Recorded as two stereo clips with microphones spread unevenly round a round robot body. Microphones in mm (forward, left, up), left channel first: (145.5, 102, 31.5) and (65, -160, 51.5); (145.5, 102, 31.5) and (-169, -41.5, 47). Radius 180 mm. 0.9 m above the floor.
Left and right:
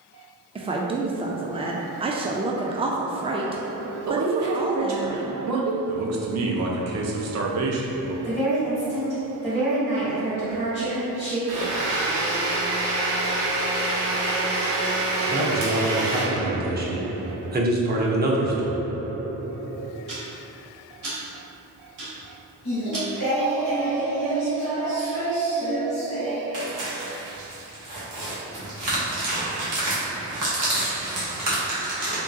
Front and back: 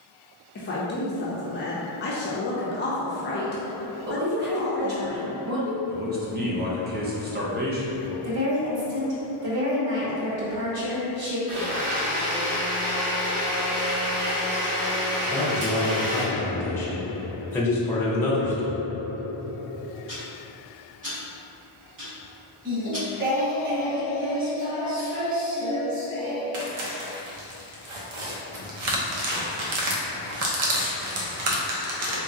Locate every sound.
0.6 s a woman speaking: 35° right, 0.5 m
4.1 s a woman speaking: 95° right, 0.9 m
5.9 s a man speaking: 95° right, 0.7 m
8.2 s a woman speaking: straight behind, 1.4 m
11.5 s a blender: 105° right, 1.0 m
15.2 s a man speaking: 55° right, 0.9 m
20.1 s ticking: 95° right, 1.7 m
22.6 s singing: 140° left, 1.0 m
26.5 s tearing paper: 150° right, 0.8 m